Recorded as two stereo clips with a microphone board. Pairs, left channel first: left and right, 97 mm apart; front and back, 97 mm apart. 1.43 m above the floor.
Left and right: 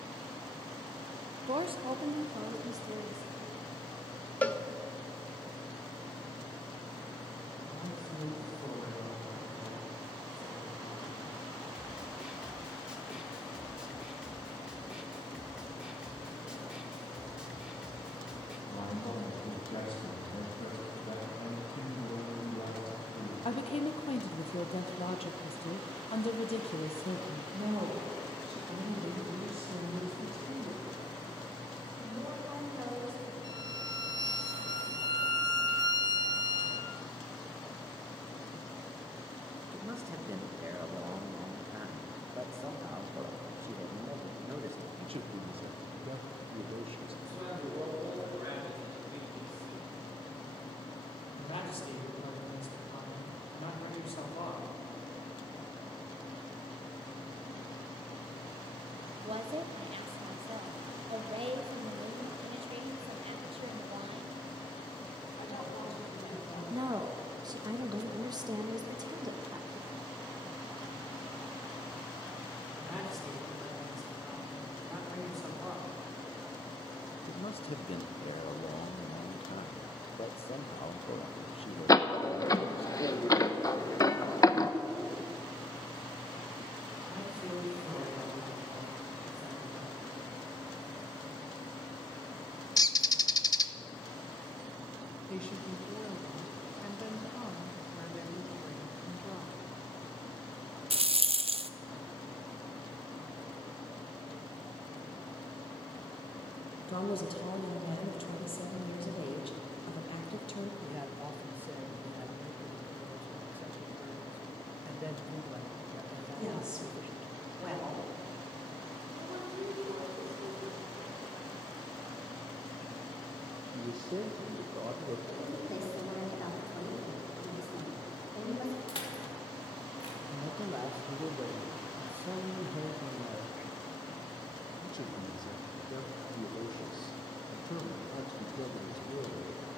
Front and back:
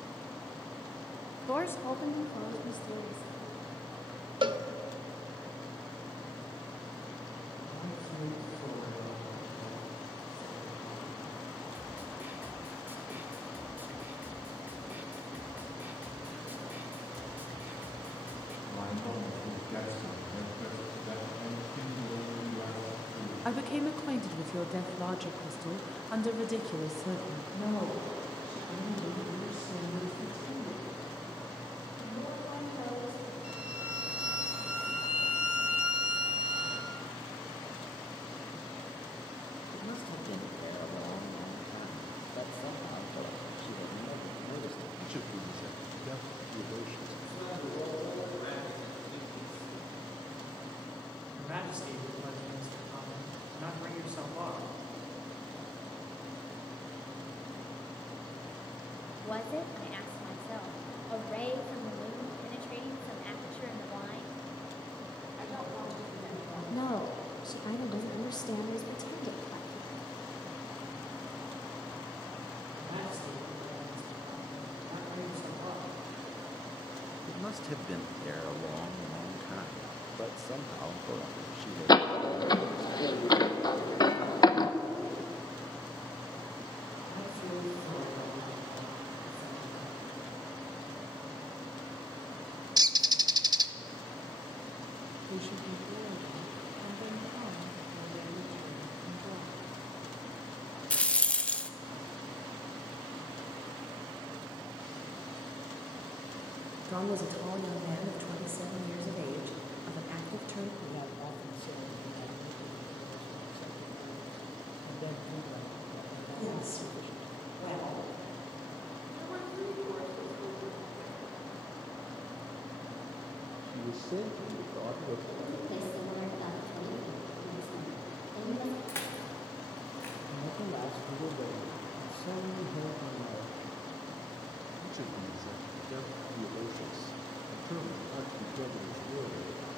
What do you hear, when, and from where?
1.5 s a woman speaking: 75° right, 0.8 m; by 3.5 s 30° right, 2 m
4.4 s a cowbell: 160° left, 0.7 m
7.7 s a man speaking: 45° left, 1.9 m
11.8 s a snare drum: 155° right, 1.0 m
18.7 s a man speaking: 65° left, 2.5 m
23.4 s a woman speaking: 90° left, 0.9 m
27.5 s a woman speaking: 75° right, 2 m
32.0 s a woman speaking: 25° right, 6 m
33.4 s a violin: 105° left, 1.8 m
39.7 s a man speaking: 25° right, 1.4 m
45.0 s a man speaking: 100° right, 1.0 m
47.2 s a man speaking: 30° right, 6.5 m
51.3 s a man speaking: 100° left, 3 m
59.2 s a woman speaking: 75° right, 1.1 m
65.4 s a woman speaking: 90° left, 6.5 m
66.7 s a woman speaking: 45° right, 1.6 m
72.7 s a man speaking: straight behind, 3 m
77.3 s a man speaking: 90° left, 0.7 m
81.9 s a door slam: 40° left, 0.8 m
87.0 s a man speaking: 10° right, 3.5 m
92.8 s a bird: 135° left, 0.6 m
95.3 s a woman speaking: 170° left, 1.3 m
100.9 s a rattle: 75° right, 0.6 m
106.9 s a woman speaking: 110° left, 2 m
110.8 s a man speaking: 20° right, 1.4 m
116.3 s a woman speaking: 10° right, 3 m
119.1 s a woman speaking: 105° right, 3 m
123.6 s a man speaking: 135° right, 0.9 m
125.3 s a woman speaking: 30° left, 3.5 m
128.9 s crushing: 65° left, 2.5 m
130.3 s a man speaking: 20° right, 1.0 m
134.8 s a man speaking: 130° left, 1.3 m